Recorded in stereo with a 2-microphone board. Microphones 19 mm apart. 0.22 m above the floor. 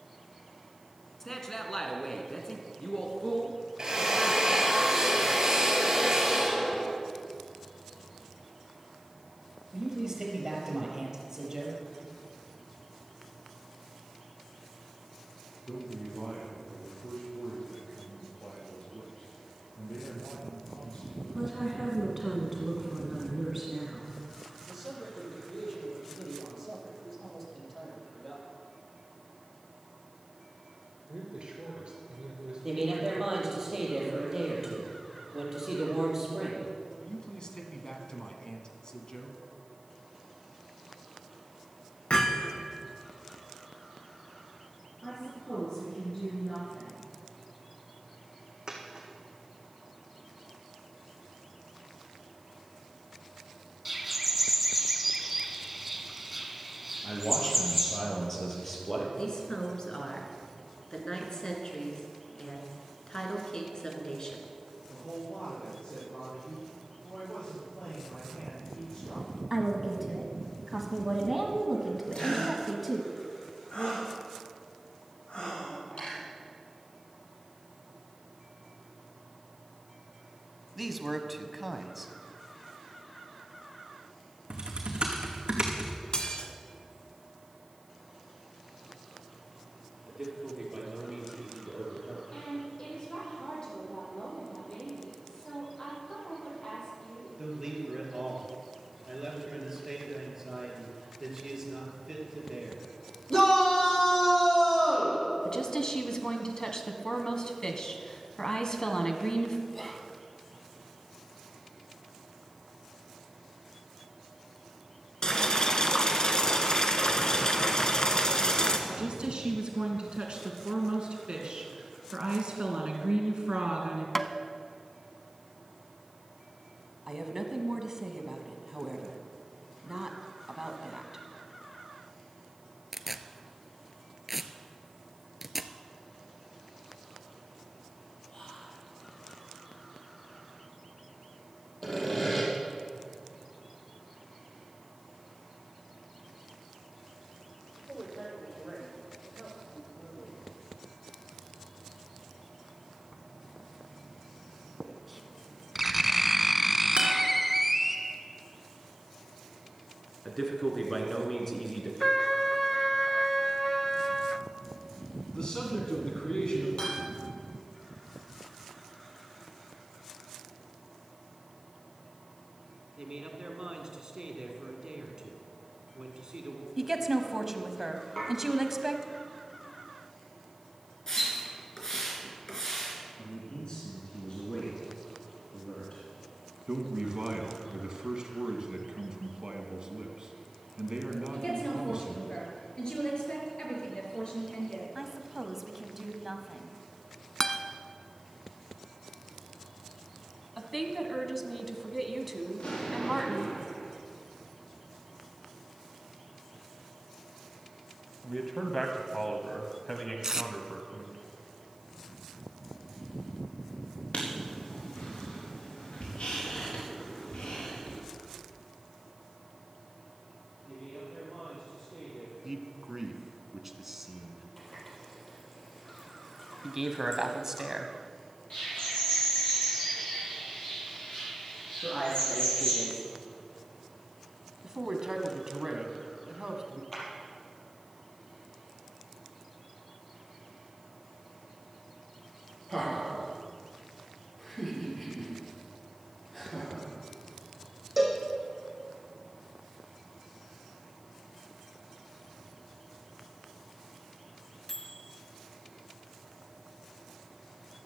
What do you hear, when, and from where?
1.2 s a man speaking: 20° left (ahead or behind), 2.5 m; by 4.8 s 60° left (ahead or behind), 3 m
3.8 s a drill: 40° right (ahead or behind), 4 m
9.7 s a man speaking: 30° right (ahead or behind), 5 m
15.7 s a man speaking: 60° left (ahead or behind), 5.5 m
21.4 s a woman speaking: 5° right (ahead or behind), 2.0 m
24.6 s a man speaking: 15° left (ahead or behind), 5.5 m
31.1 s a man speaking: 50° right (ahead or behind), 3.5 m
32.6 s a man speaking: 25° right (ahead or behind), 5 m
37.0 s a man speaking: 45° left (ahead or behind), 1.9 m
42.1 s hammering: 75° left (ahead or behind), 6.5 m
45.0 s a woman speaking: 40° left (ahead or behind), 4 m
48.7 s a dropped coin: 35° right (ahead or behind), 3.5 m
53.9 s a bird: 5° right (ahead or behind), 1.2 m
57.0 s a man speaking: 15° left (ahead or behind), 4 m
59.2 s a woman speaking: 45° left (ahead or behind), 3 m
64.9 s a man speaking: 70° left (ahead or behind), 5.5 m
69.5 s a woman speaking: centre (ahead or behind), 1.5 m
72.1 s a gasp: 85° left, 6 m
75.9 s cutlery clinking: 80° left, 4 m
80.8 s a man speaking: 5° right (ahead or behind), 1.1 m
84.5 s typing on a keyboard: 65° right (ahead or behind), 3 m
86.1 s dishes clattering: 55° left (ahead or behind), 1.3 m
90.1 s a man speaking: 25° right (ahead or behind), 5 m
92.3 s a woman speaking: 45° left (ahead or behind), 7 m
97.4 s a man speaking: 20° right (ahead or behind), 4.5 m
103.3 s a shout: 40° left (ahead or behind), 6.5 m
105.5 s a woman speaking: 40° left (ahead or behind), 1.6 m
109.7 s whispering: 15° left (ahead or behind), 1.3 m
115.2 s boiling: 45° left (ahead or behind), 1.3 m
118.9 s a woman speaking: 60° right (ahead or behind), 3 m
124.2 s tapping: 10° left (ahead or behind), 0.6 m
127.1 s a woman speaking: 25° right (ahead or behind), 1.5 m
132.9 s tearing paper: 10° right (ahead or behind), 0.8 m
138.3 s whispering: 55° left (ahead or behind), 5.5 m
141.8 s sawing: 15° left (ahead or behind), 5.5 m
147.8 s a man speaking: 5° left (ahead or behind), 7 m
153.1 s writing: 10° right (ahead or behind), 0.9 m
157.0 s a guitar: 55° right (ahead or behind), 3.5 m
160.2 s a man speaking: 15° left (ahead or behind), 2 m
162.0 s a trumpet: 15° left (ahead or behind), 0.6 m
165.3 s a man speaking: 50° left (ahead or behind), 2.5 m
166.8 s a guitar: 55° left (ahead or behind), 6.5 m
173.0 s a man speaking: 45° right (ahead or behind), 2.5 m
176.8 s a woman speaking: 20° right (ahead or behind), 1.2 m
178.2 s dishes clattering: 35° left (ahead or behind), 4.5 m
181.1 s a splash: 30° left (ahead or behind), 3.5 m
183.2 s a man speaking: 50° left (ahead or behind), 3 m
186.7 s a man speaking: 45° right (ahead or behind), 1.9 m
191.3 s a woman speaking: 55° left (ahead or behind), 4.5 m
194.9 s a woman speaking: 15° right (ahead or behind), 1.0 m
197.4 s a guitar: 25° left (ahead or behind), 0.7 m
200.6 s a woman speaking: 5° right (ahead or behind), 1.6 m
202.5 s an explosion: 80° left, 5.5 m
208.2 s a man speaking: 20° left (ahead or behind), 1.3 m
210.2 s tape being pulled: 35° right (ahead or behind), 0.5 m
214.1 s writing: 80° left, 4.5 m
220.7 s a man speaking: 30° left (ahead or behind), 6.5 m
222.4 s a man speaking: 15° right (ahead or behind), 1.7 m
224.6 s a running tap: 10° left (ahead or behind), 4.5 m
226.6 s a man speaking: 25° right (ahead or behind), 1.2 m
228.5 s a bird: 55° left (ahead or behind), 5 m
231.8 s a man speaking: 15° left (ahead or behind), 3 m
234.6 s a man speaking: 40° right (ahead or behind), 1.4 m
236.9 s a clap: 20° left (ahead or behind), 5.5 m
242.7 s laughter: 20° left (ahead or behind), 6 m
248.0 s a cowbell: 5° right (ahead or behind), 3.5 m
254.7 s a microwave: 25° left (ahead or behind), 1.4 m